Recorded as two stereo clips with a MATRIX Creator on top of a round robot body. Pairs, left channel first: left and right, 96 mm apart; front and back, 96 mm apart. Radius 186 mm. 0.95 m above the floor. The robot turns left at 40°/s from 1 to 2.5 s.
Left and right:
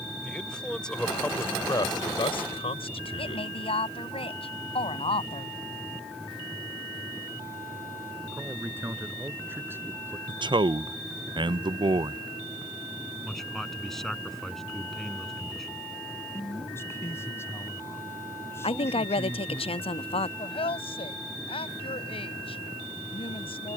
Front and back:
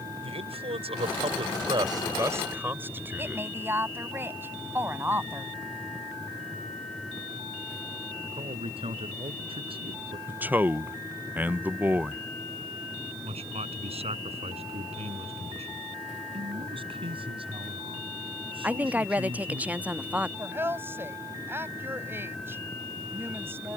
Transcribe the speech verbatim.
The influence of a public breath thus constituted... It made the author rich, or an author. Carl recounted all the tricks he had put... The toad and the boy. Much ought to be sacrificed to obtain those conditions. In most cases, however... I think I'd rather take a chance on the fog. For hell's sake, act your age. Newman snorted.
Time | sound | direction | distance
0.2 | a man speaking | 170° left | ?
3.2 | a woman speaking | 110° left | ?
8.3 | a man speaking | 160° right | ?
10.3 | a man speaking | 110° right | ?
13.2 | a man speaking | 175° left | ?
16.3 | a man speaking | 155° left | ?
18.6 | a woman speaking | 105° left | ?
20.4 | a woman speaking | 115° left | ?